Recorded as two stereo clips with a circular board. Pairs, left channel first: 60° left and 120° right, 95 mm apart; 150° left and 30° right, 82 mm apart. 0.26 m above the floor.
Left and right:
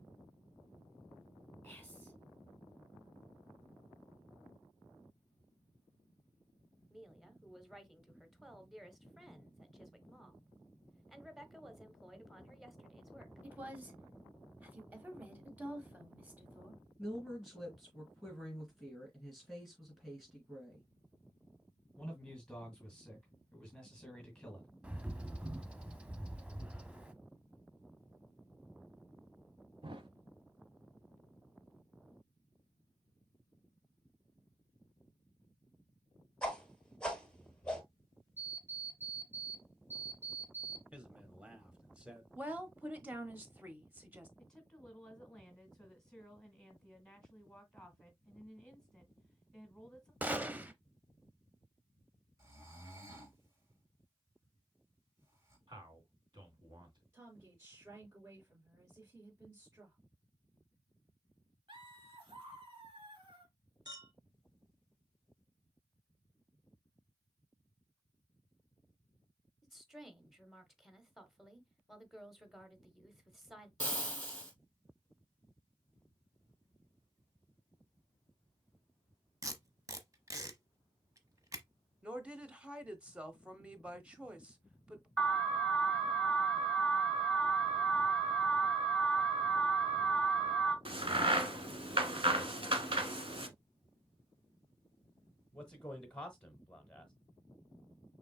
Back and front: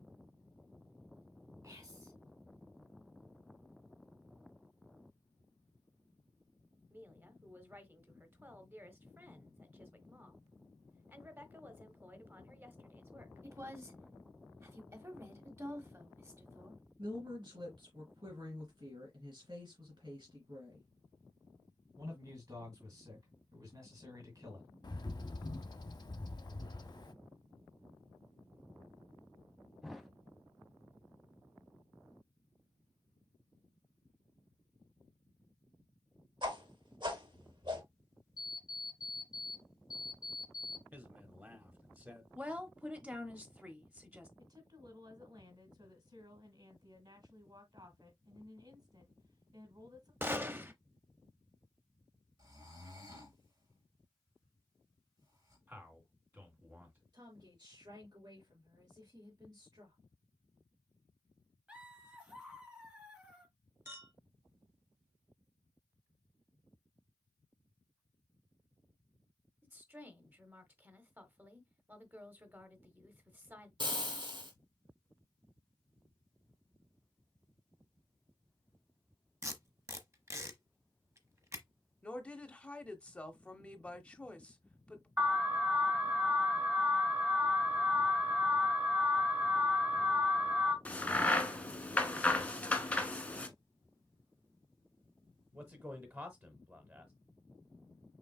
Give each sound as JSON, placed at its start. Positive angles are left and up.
{"t": 1.6, "sound": "whispering", "azimuth_deg": -10, "distance_m": 2.0}
{"t": 6.9, "sound": "a woman speaking", "azimuth_deg": -35, "distance_m": 1.0}
{"t": 13.4, "sound": "a woman speaking", "azimuth_deg": -55, "distance_m": 1.5}
{"t": 17.0, "sound": "a woman speaking", "azimuth_deg": -30, "distance_m": 2.5}
{"t": 22.0, "sound": "a man speaking", "azimuth_deg": -15, "distance_m": 2.0}
{"t": 24.8, "sound": "a bird", "azimuth_deg": 165, "distance_m": 0.5}
{"t": 29.8, "sound": "a thud", "azimuth_deg": -120, "distance_m": 0.6}
{"t": 36.4, "sound": "a whoosh", "azimuth_deg": -20, "distance_m": 1.1}
{"t": 38.4, "sound": "an alarm clock", "azimuth_deg": 180, "distance_m": 1.7}
{"t": 40.9, "sound": "a man speaking", "azimuth_deg": -60, "distance_m": 1.2}
{"t": 42.4, "sound": "a woman speaking", "azimuth_deg": -75, "distance_m": 1.1}
{"t": 44.4, "sound": "a woman speaking", "azimuth_deg": -20, "distance_m": 2.0}
{"t": 50.2, "sound": "a gunshot", "azimuth_deg": -65, "distance_m": 0.6}
{"t": 52.4, "sound": "snoring", "azimuth_deg": -65, "distance_m": 4.0}
{"t": 55.7, "sound": "a man speaking", "azimuth_deg": -95, "distance_m": 3.0}
{"t": 57.1, "sound": "a woman speaking", "azimuth_deg": -60, "distance_m": 3.5}
{"t": 61.7, "sound": "laughter", "azimuth_deg": -105, "distance_m": 2.5}
{"t": 63.9, "sound": "a clink", "azimuth_deg": -85, "distance_m": 1.5}
{"t": 69.6, "sound": "a woman speaking", "azimuth_deg": -35, "distance_m": 1.1}
{"t": 73.8, "sound": "frying", "azimuth_deg": -15, "distance_m": 2.0}
{"t": 79.4, "sound": "tape being pulled", "azimuth_deg": -75, "distance_m": 0.8}
{"t": 82.0, "sound": "a woman speaking", "azimuth_deg": -170, "distance_m": 0.9}
{"t": 85.2, "sound": "an alarm", "azimuth_deg": -30, "distance_m": 2.0}
{"t": 90.8, "sound": "a crack", "azimuth_deg": -140, "distance_m": 0.9}
{"t": 95.5, "sound": "a man speaking", "azimuth_deg": -5, "distance_m": 0.9}